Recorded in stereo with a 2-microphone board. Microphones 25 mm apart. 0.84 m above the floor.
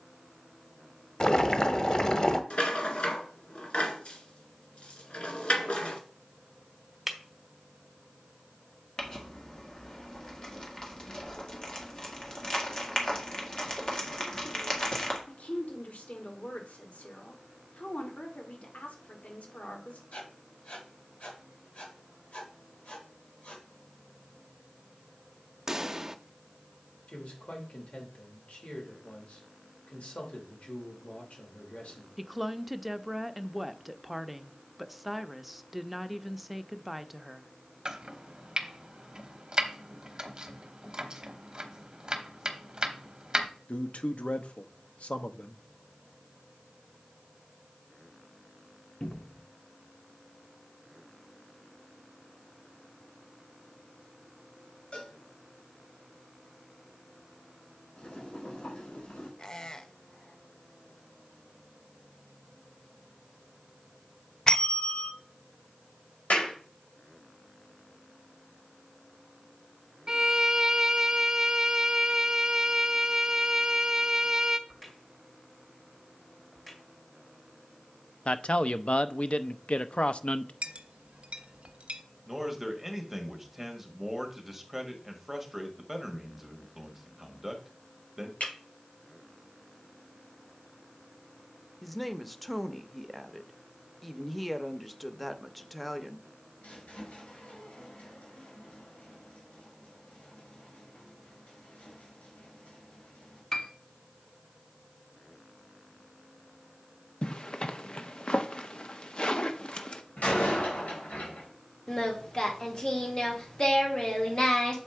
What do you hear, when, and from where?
1.2 s boiling: 35° left (ahead or behind), 0.9 m
2.5 s a rattle: 55° left (ahead or behind), 1.8 m
7.1 s breaking glass: 10° right (ahead or behind), 1.1 m
9.0 s crumpling: 30° left (ahead or behind), 1.9 m
15.3 s a woman speaking: 80° left, 1.7 m
20.1 s writing: 75° left (ahead or behind), 3.5 m
25.7 s a pop: 20° right (ahead or behind), 0.5 m
27.1 s a man speaking: 65° left (ahead or behind), 3 m
32.2 s a woman speaking: 5° right (ahead or behind), 0.5 m
37.9 s chopping: 30° right (ahead or behind), 0.9 m
43.7 s a man speaking: 65° left (ahead or behind), 0.8 m
49.0 s a cupboard door: 30° left (ahead or behind), 0.7 m
54.9 s a cowbell: 60° left (ahead or behind), 4.5 m
58.0 s boiling: 65° left (ahead or behind), 5 m
59.4 s a squeak: 35° left (ahead or behind), 0.6 m
64.5 s a bell: 35° left (ahead or behind), 0.6 m
66.3 s a clap: 80° left, 3.5 m
70.1 s a violin: 30° right (ahead or behind), 0.6 m
74.7 s a crack: 10° left (ahead or behind), 2.5 m
78.2 s a man speaking: 50° left (ahead or behind), 0.5 m
80.6 s a clink: 65° right (ahead or behind), 0.7 m
82.3 s a man speaking: 10° right (ahead or behind), 1.5 m
88.4 s breaking glass: 85° left, 5 m
91.8 s a woman speaking: centre (ahead or behind), 0.6 m
96.6 s a squeak: 85° left, 4 m
103.5 s a piano: 25° left (ahead or behind), 0.8 m
107.2 s a zipper: 45° left (ahead or behind), 0.7 m
110.2 s a door slam: 85° left, 4 m
111.9 s singing: 35° left (ahead or behind), 1.8 m